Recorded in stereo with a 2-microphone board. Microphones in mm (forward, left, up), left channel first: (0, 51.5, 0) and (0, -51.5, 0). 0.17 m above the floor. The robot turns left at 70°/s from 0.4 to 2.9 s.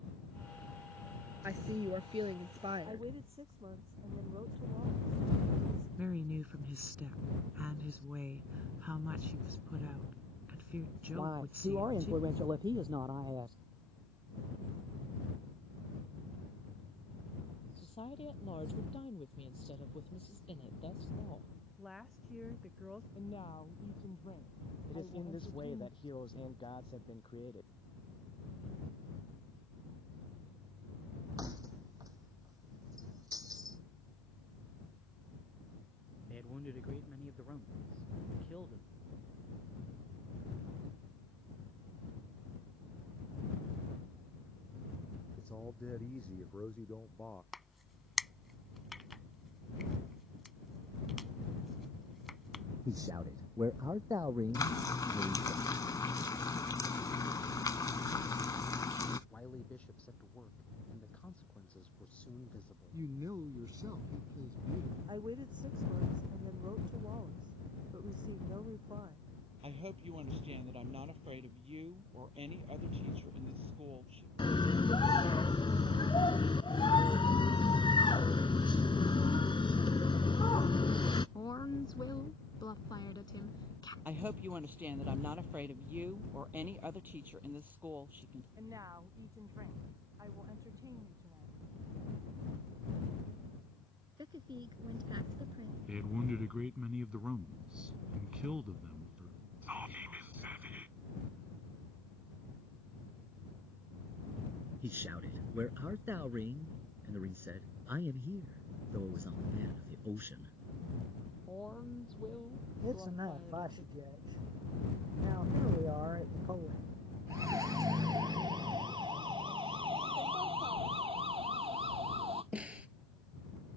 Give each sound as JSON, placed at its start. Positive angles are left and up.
{"t": 1.4, "sound": "a woman speaking", "azimuth_deg": -25}
{"t": 2.9, "sound": "a woman speaking", "side_deg": -60}
{"t": 6.0, "sound": "a woman speaking", "side_deg": -15}
{"t": 11.1, "sound": "a man speaking", "side_deg": -40}
{"t": 17.8, "sound": "a woman speaking", "side_deg": 65}
{"t": 21.8, "sound": "a woman speaking", "side_deg": 0}
{"t": 23.1, "sound": "a woman speaking", "side_deg": 60}
{"t": 24.9, "sound": "a man speaking", "side_deg": 55}
{"t": 31.4, "sound": "keys jangling", "side_deg": -35}
{"t": 36.3, "sound": "a man speaking", "side_deg": 10}
{"t": 45.4, "sound": "a man speaking", "side_deg": 10}
{"t": 47.5, "sound": "a crack", "side_deg": 0}
{"t": 52.9, "sound": "a man speaking", "side_deg": -35}
{"t": 54.5, "sound": "frying", "side_deg": 35}
{"t": 59.3, "sound": "a man speaking", "side_deg": 10}
{"t": 62.9, "sound": "a man speaking", "side_deg": -35}
{"t": 65.1, "sound": "a woman speaking", "side_deg": -45}
{"t": 69.6, "sound": "a woman speaking", "side_deg": -70}
{"t": 74.4, "sound": "a scream", "side_deg": 50}
{"t": 81.3, "sound": "a woman speaking", "side_deg": 45}
{"t": 84.0, "sound": "a woman speaking", "side_deg": -20}
{"t": 88.6, "sound": "a woman speaking", "side_deg": -35}
{"t": 94.2, "sound": "a woman speaking", "side_deg": -45}
{"t": 95.9, "sound": "a man speaking", "side_deg": -10}
{"t": 99.6, "sound": "whispering", "side_deg": -15}
{"t": 104.8, "sound": "a man speaking", "side_deg": -20}
{"t": 111.5, "sound": "a woman speaking", "side_deg": 5}
{"t": 112.8, "sound": "a man speaking", "side_deg": -45}
{"t": 117.3, "sound": "a siren", "side_deg": -30}
{"t": 122.5, "sound": "a snare drum", "side_deg": -15}